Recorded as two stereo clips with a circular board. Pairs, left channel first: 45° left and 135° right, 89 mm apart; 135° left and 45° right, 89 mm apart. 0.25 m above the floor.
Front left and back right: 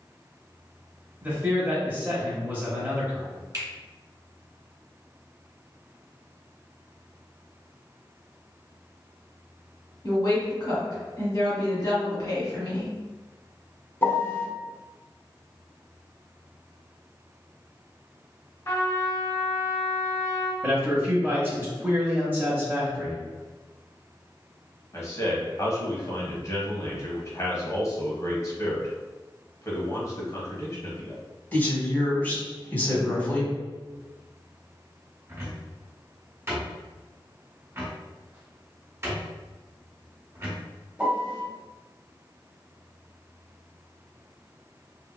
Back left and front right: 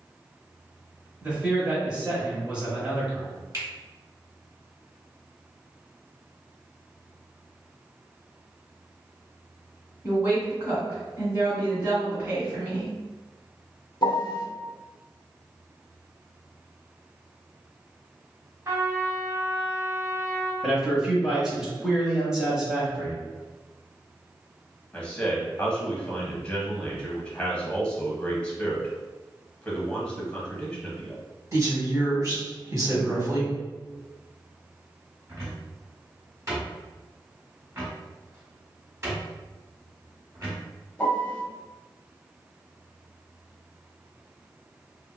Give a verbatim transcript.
The fear that beset him was of another girl. You'll wake the cook, and there'll be the devil to pay for me. But after a few bites, he was queerly unsatisfactory. I said, how shall we find a gentle nature which has also a great spirit? For the one is the contradiction of the other. These are yours, he said gruffly.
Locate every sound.
1.2 s a man speaking: 105° right, 1.3 m
3.5 s a finger snap: 95° right, 1.5 m
10.0 s a woman speaking: 15° left, 1.8 m
14.0 s a piano: 110° left, 0.5 m
18.6 s a trumpet: 5° right, 1.7 m
20.6 s a man speaking: 120° right, 1.0 m
24.9 s a man speaking: 65° left, 1.1 m
31.5 s a woman speaking: 10° right, 1.9 m
35.3 s a cupboard door: 90° right, 1.4 m
41.0 s a piano: straight behind, 0.7 m